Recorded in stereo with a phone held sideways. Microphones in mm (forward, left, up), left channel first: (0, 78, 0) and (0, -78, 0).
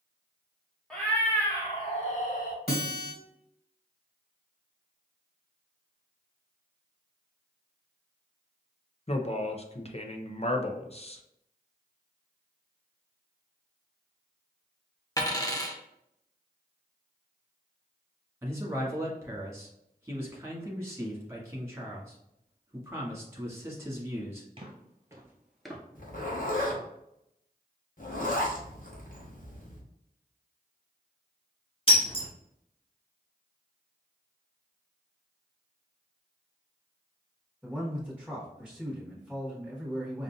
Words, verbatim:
Or balls containing marbles. On his arrival at Paris, he was kindly received by King Charles, who promised to assist his views. The one with the trough pursued him and followed him everywhere he went.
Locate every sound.
0.9 s a cat meowing: 5° left (ahead or behind), 1.3 m; by 2.6 s 70° left (ahead or behind), 0.8 m
2.7 s a guitar: 65° left (ahead or behind), 1.6 m
9.1 s a man speaking: 40° left (ahead or behind), 0.5 m
15.2 s a dropped coin: 20° left (ahead or behind), 0.7 m
18.4 s a man speaking: 15° right (ahead or behind), 1.5 m
24.6 s footsteps: 35° right (ahead or behind), 1.2 m; by 25.9 s 10° left (ahead or behind), 1.0 m
25.9 s a zipper: 55° left (ahead or behind), 1.1 m
31.9 s breaking glass: 35° left (ahead or behind), 1.6 m
37.6 s a man speaking: centre (ahead or behind), 1.1 m